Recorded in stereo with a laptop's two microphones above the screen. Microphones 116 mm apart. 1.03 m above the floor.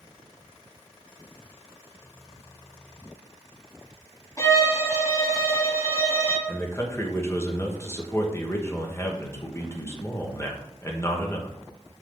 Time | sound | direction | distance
4.4 | a violin | 25° left (ahead or behind) | 2 m
6.5 | a man speaking | 20° left (ahead or behind) | 1.3 m